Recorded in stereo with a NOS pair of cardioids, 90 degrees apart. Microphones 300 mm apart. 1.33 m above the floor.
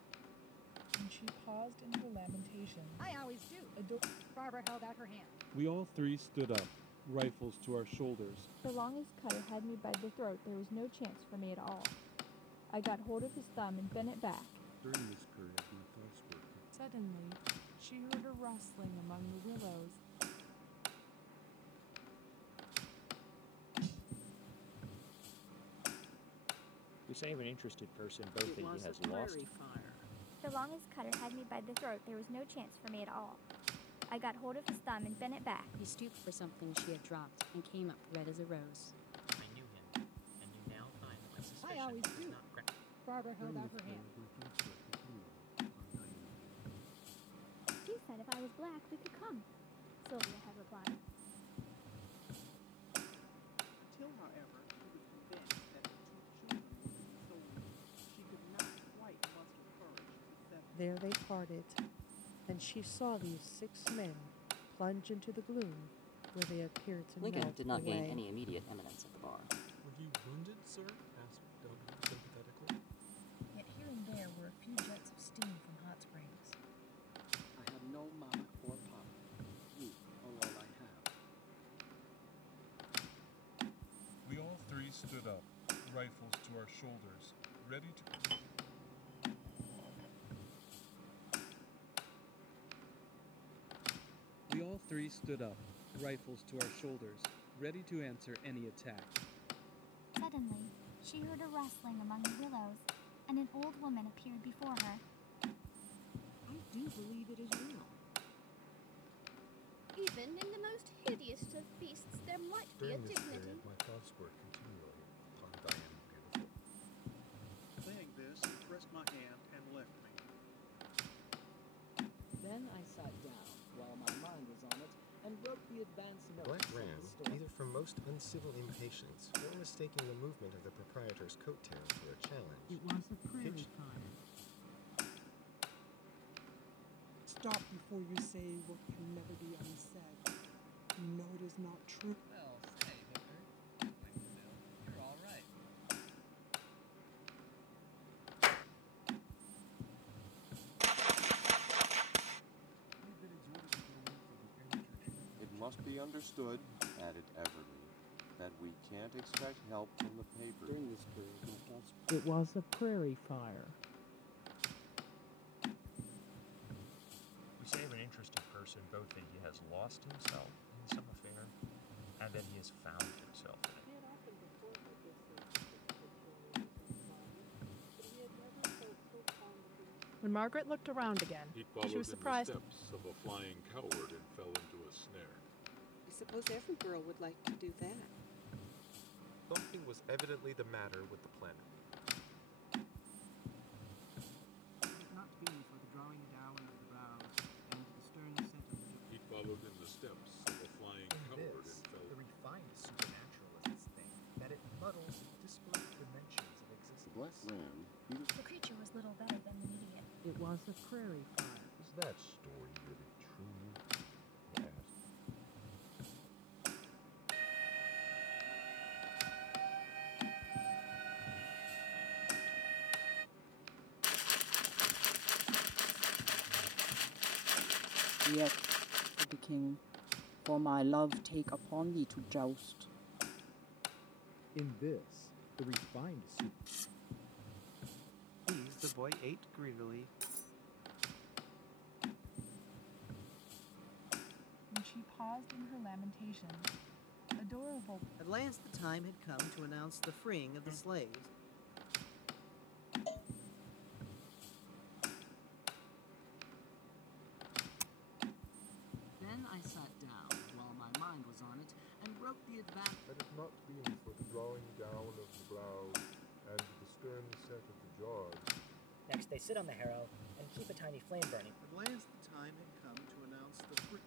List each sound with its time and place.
1.0 s a woman speaking: 25° right
3.0 s a woman speaking: 5° left
5.5 s a man speaking: 25° right
8.6 s a woman speaking: 15° left
14.8 s a man speaking: 60° right
16.7 s a woman speaking: 60° right
23.8 s a snare drum: 65° right
27.1 s a man speaking: 20° left
28.4 s a woman speaking: 50° left
30.4 s a woman speaking: 5° right
35.8 s a woman speaking: 65° left
39.4 s a man speaking: 45° right
41.6 s a woman speaking: 20° right
43.4 s a man speaking: 5° left
47.8 s a woman speaking: straight ahead
53.8 s a woman speaking: 60° left
60.7 s a woman speaking: 25° left
67.2 s a man speaking: 20° left
69.8 s a man speaking: 55° right
73.5 s a woman speaking: 35° left
77.6 s a man speaking: 5° left
84.2 s a man speaking: 40° left
88.1 s dishes clattering: 5° right
94.5 s a man speaking: straight ahead
100.2 s a woman speaking: 70° left
106.5 s a woman speaking: 20° left
110.0 s a woman speaking: 25° right
112.8 s a man speaking: 50° left
117.8 s a man speaking: 55° left
122.4 s a man speaking: 20° left
126.4 s a man speaking: 60° left
132.7 s a woman speaking: 45° left
137.3 s a woman speaking: 25° right
142.2 s a man speaking: 30° right
148.4 s a clap: 50° left
150.8 s a whoosh: 20° right
153.0 s a man speaking: 30° right
155.4 s a man speaking: 15° right
160.7 s a man speaking: 25° right
162.1 s a woman speaking: 20° left
167.6 s a man speaking: 65° left
173.9 s a woman speaking: 25° right
180.2 s a woman speaking: straight ahead
181.5 s a man speaking: 5° right
186.1 s a woman speaking: 30° left
189.5 s a man speaking: 60° right
194.9 s a man speaking: 60° right
199.1 s a man speaking: 45° left
201.1 s a man speaking: 65° right
207.1 s a man speaking: 15° left
208.4 s a woman speaking: 55° right
210.2 s a woman speaking: 55° right
211.8 s a man speaking: 5° right
217.3 s an alarm: 60° right
224.0 s a rattle: 50° left
228.2 s a woman speaking: 15° right
234.6 s a man speaking: 25° left
236.7 s tearing paper: 50° left
238.5 s a man speaking: 65° right
240.2 s cutlery clinking: 15° right
244.7 s a woman speaking: 5° left
248.2 s a man speaking: 65° left
250.7 s a bicycle bell: 45° left
253.1 s a cowbell: 20° left
257.8 s scissors: 10° right
259.2 s a man speaking: 45° left
263.1 s a man speaking: 10° left
269.1 s a man speaking: 30° right
271.6 s a man speaking: 45° right